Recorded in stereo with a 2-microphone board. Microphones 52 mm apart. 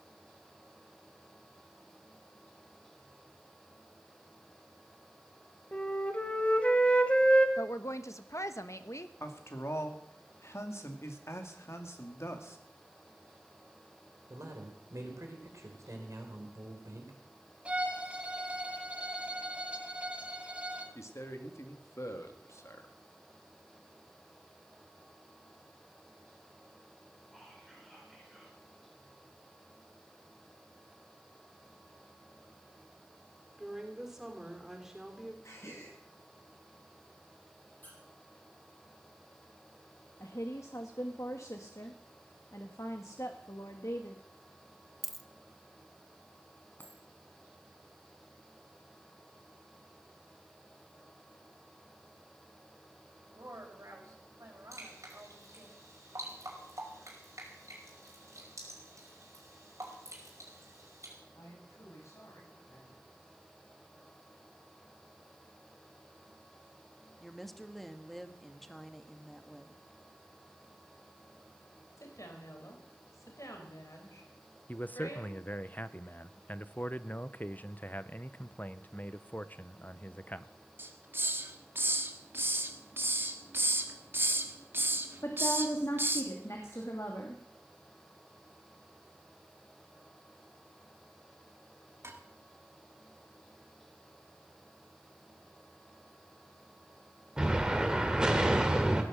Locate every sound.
5.7 s a flute: 25° left (ahead or behind), 1.7 m
7.6 s a woman speaking: 75° left (ahead or behind), 1.1 m
9.2 s a man speaking: 60° left (ahead or behind), 2.5 m
14.3 s a man speaking: 75° right (ahead or behind), 4 m
17.6 s a violin: 25° right (ahead or behind), 1.9 m
20.9 s a man speaking: 65° left (ahead or behind), 1.8 m
27.3 s whispering: centre (ahead or behind), 5 m
33.6 s a woman speaking: 10° right (ahead or behind), 3.5 m
35.5 s a gasp: 75° left (ahead or behind), 10 m
37.8 s a squeak: 35° left (ahead or behind), 5.5 m
40.2 s a woman speaking: 80° left, 1.3 m
45.0 s a dropped coin: centre (ahead or behind), 1.1 m
46.8 s a dropped coin: 40° left (ahead or behind), 2.5 m
53.3 s a woman speaking: 75° right (ahead or behind), 5.5 m
54.7 s dripping: 80° right, 5 m
61.4 s a man speaking: 75° left (ahead or behind), 8.5 m
67.2 s a woman speaking: 5° left (ahead or behind), 1.4 m
72.0 s a woman speaking: 90° left, 4 m
74.7 s a man speaking: 35° left (ahead or behind), 0.6 m
80.8 s a hiss: 45° right (ahead or behind), 1.5 m
85.2 s a woman speaking: 65° left (ahead or behind), 2.5 m
92.0 s dishes clattering: 55° right (ahead or behind), 1.6 m
97.4 s an explosion: 15° right (ahead or behind), 1.9 m